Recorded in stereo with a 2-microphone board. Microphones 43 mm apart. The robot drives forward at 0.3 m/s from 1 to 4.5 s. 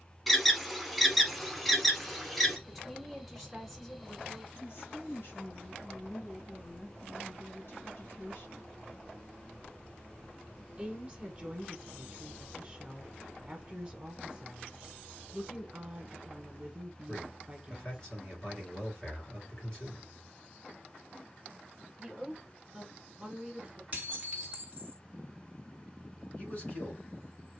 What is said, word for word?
Between the interstices of liquid. Essentially a legal or liability education. Ames had joined his patron at the shelf after his office hours, looking on upon the living beast by gas. Effects on the abiding welfare of the consumer. The oath of Henri the Fifth. He was killed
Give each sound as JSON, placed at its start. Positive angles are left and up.
{"t": 0.3, "sound": "an alarm", "side_deg": 0, "distance_m": 0.8}
{"t": 2.7, "sound": "a woman speaking", "side_deg": 0, "distance_m": 1.7}
{"t": 4.5, "sound": "a woman speaking", "side_deg": 50, "distance_m": 3.0}
{"t": 10.8, "sound": "a woman speaking", "side_deg": -25, "distance_m": 1.3}
{"t": 17.1, "sound": "a man speaking", "side_deg": 20, "distance_m": 2.5}
{"t": 22.0, "sound": "a woman speaking", "side_deg": -20, "distance_m": 1.7}
{"t": 23.9, "sound": "dishes clattering", "side_deg": -30, "distance_m": 1.5}
{"t": 26.4, "sound": "a man speaking", "side_deg": 30, "distance_m": 2.5}